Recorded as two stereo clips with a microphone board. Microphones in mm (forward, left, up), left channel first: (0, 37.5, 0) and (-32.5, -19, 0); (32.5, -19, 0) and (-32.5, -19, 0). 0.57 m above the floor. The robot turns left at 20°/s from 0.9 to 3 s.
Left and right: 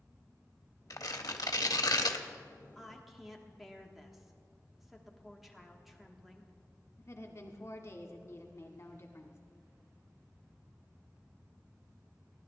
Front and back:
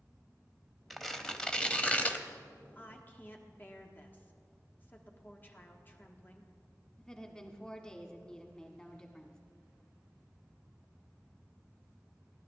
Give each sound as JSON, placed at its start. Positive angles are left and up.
{"t": 0.9, "sound": "tearing paper", "azimuth_deg": 90, "distance_m": 0.8}
{"t": 2.8, "sound": "a woman speaking", "azimuth_deg": -30, "distance_m": 1.3}
{"t": 7.0, "sound": "a woman speaking", "azimuth_deg": 70, "distance_m": 1.5}